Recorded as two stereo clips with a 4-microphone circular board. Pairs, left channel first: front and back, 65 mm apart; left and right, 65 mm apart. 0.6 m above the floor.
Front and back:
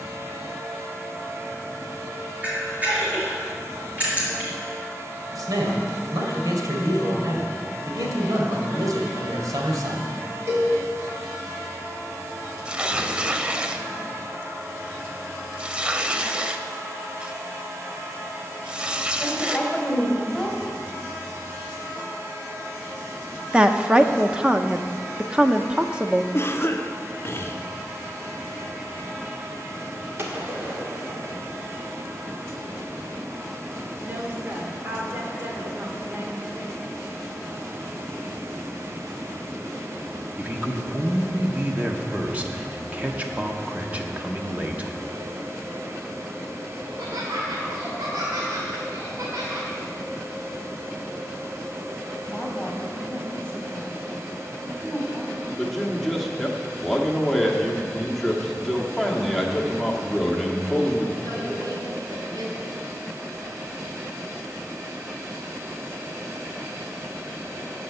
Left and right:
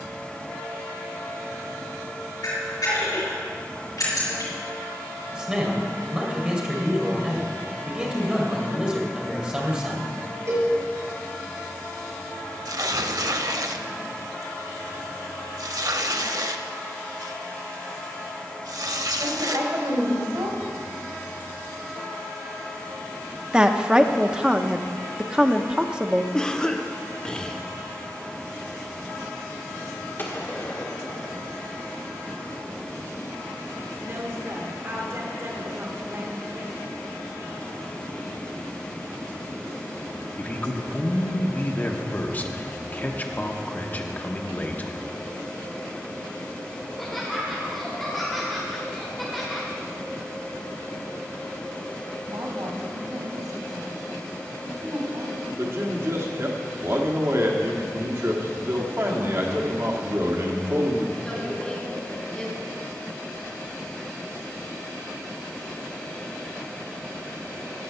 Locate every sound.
2.4 s a camera shutter: 115° left, 5 m
5.3 s a man speaking: 165° right, 2.5 m
10.5 s a cowbell: 130° right, 5 m
12.7 s tearing paper: 105° right, 0.7 m
19.2 s a woman speaking: 80° right, 3 m
23.5 s a woman speaking: 135° right, 0.5 m
26.3 s a cough: 20° left, 0.8 m
30.2 s a gunshot: 140° left, 1.7 m
34.0 s a woman speaking: 130° right, 2 m
40.4 s a man speaking: 130° left, 1.0 m
46.8 s laughter: 175° left, 1.8 m
52.3 s a woman speaking: 75° right, 3 m
55.6 s a man speaking: 80° right, 1.4 m
61.2 s a woman speaking: 165° left, 4 m